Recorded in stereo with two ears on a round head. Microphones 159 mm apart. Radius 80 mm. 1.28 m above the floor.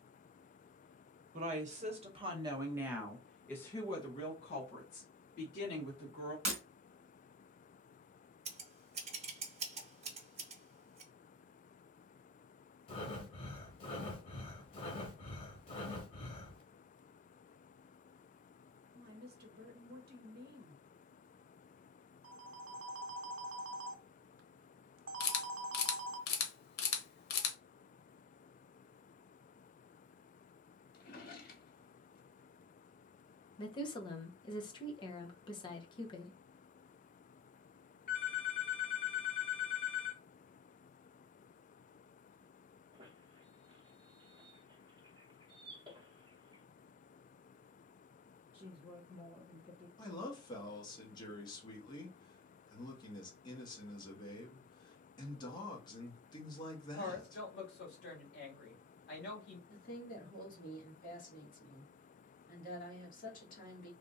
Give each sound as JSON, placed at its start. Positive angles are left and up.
{"t": 1.3, "sound": "a woman speaking", "side_deg": -45, "distance_m": 1.3}
{"t": 6.5, "sound": "breaking glass", "side_deg": -35, "distance_m": 1.7}
{"t": 8.4, "sound": "scissors", "side_deg": -35, "distance_m": 0.7}
{"t": 12.9, "sound": "breathing", "side_deg": 30, "distance_m": 1.0}
{"t": 18.9, "sound": "a woman speaking", "side_deg": -55, "distance_m": 1.0}
{"t": 22.2, "sound": "a phone ringing", "side_deg": -75, "distance_m": 0.5}
{"t": 25.2, "sound": "a camera shutter", "side_deg": 55, "distance_m": 0.7}
{"t": 30.9, "sound": "a drawer", "side_deg": 50, "distance_m": 1.0}
{"t": 33.6, "sound": "a woman speaking", "side_deg": 25, "distance_m": 0.9}
{"t": 38.1, "sound": "a phone ringing", "side_deg": 40, "distance_m": 1.7}
{"t": 42.9, "sound": "a squeak", "side_deg": -25, "distance_m": 0.9}
{"t": 48.5, "sound": "a woman speaking", "side_deg": 25, "distance_m": 1.1}
{"t": 50.0, "sound": "a man speaking", "side_deg": 25, "distance_m": 1.3}
{"t": 57.0, "sound": "a woman speaking", "side_deg": 60, "distance_m": 2.0}
{"t": 59.7, "sound": "a woman speaking", "side_deg": 45, "distance_m": 1.8}